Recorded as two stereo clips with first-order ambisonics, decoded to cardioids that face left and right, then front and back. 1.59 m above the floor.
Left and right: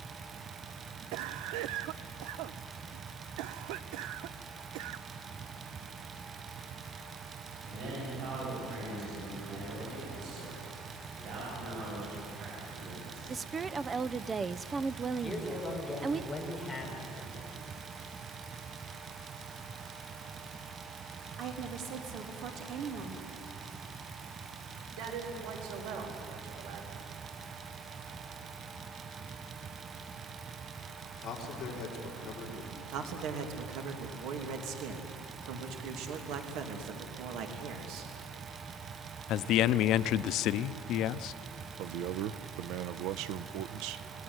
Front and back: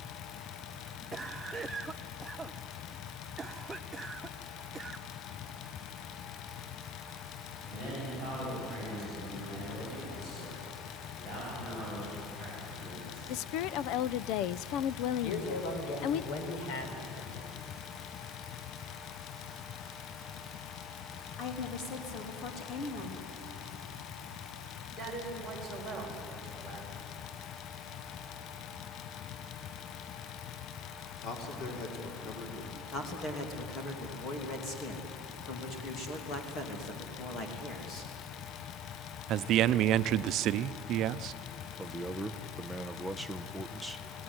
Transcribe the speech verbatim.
The spirit of elder days found a dwelling here, and we when we have. I have never said so before to anyone. That isn't quite so well. Tops of their heads were covered with tops of their heads were covered with void red skin, from which grew short black feathers that looked more like hairs. Has the enemy entered the city? He asked. Of the other, the man of lesser importance,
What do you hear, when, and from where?
1.1 s a cough: 100° right, 0.6 m
7.6 s a man speaking: 60° right, 9 m
13.3 s a woman speaking: 20° right, 0.5 m
15.2 s a man speaking: 5° left, 4.5 m
21.4 s a woman speaking: 45° right, 3 m
25.0 s a man speaking: 95° right, 5 m
31.2 s a man speaking: 35° left, 4.5 m
32.9 s a man speaking: 60° right, 3 m
39.3 s a man speaking: 130° left, 0.6 m
41.8 s a man speaking: 85° right, 0.8 m